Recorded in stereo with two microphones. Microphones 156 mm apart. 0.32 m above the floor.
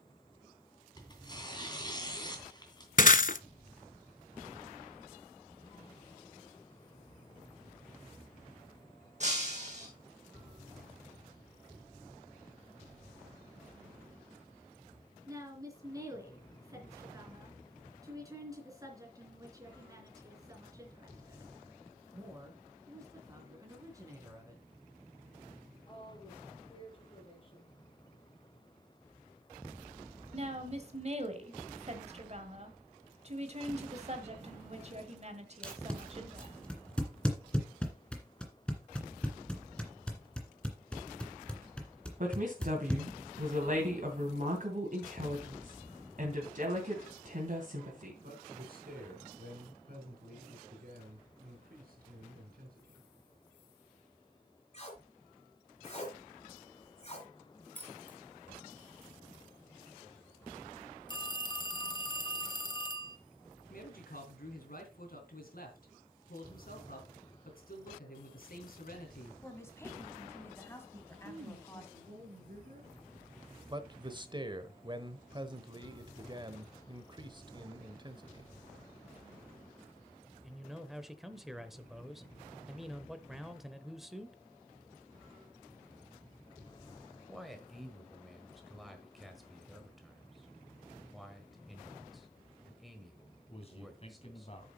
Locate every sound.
1.0 s tearing paper: 30° left (ahead or behind), 2.5 m
3.0 s breaking glass: 60° left (ahead or behind), 0.5 m
9.2 s breaking glass: 50° right (ahead or behind), 3 m
15.3 s a woman speaking: 20° right (ahead or behind), 3.5 m
22.1 s a woman speaking: 20° right (ahead or behind), 3.5 m
25.9 s a woman speaking: 35° left (ahead or behind), 4.5 m
30.3 s a woman speaking: 45° right (ahead or behind), 1.7 m
35.6 s tape being pulled: 5° left (ahead or behind), 1.8 m
42.2 s a woman speaking: 55° right (ahead or behind), 2.5 m
48.2 s a man speaking: 65° right (ahead or behind), 3.5 m
54.7 s tape being pulled: 40° left (ahead or behind), 4 m
57.8 s keys jangling: 10° left (ahead or behind), 1.1 m
61.1 s a phone ringing: 30° left (ahead or behind), 1.0 m
63.7 s a man speaking: 70° left (ahead or behind), 3 m
69.4 s a woman speaking: 15° left (ahead or behind), 2.5 m
70.9 s a woman speaking: 60° right (ahead or behind), 4.5 m
73.7 s a man speaking: 30° right (ahead or behind), 1.0 m
80.4 s a man speaking: centre (ahead or behind), 0.8 m
87.1 s a man speaking: centre (ahead or behind), 1.5 m
93.5 s a man speaking: 40° left (ahead or behind), 2.5 m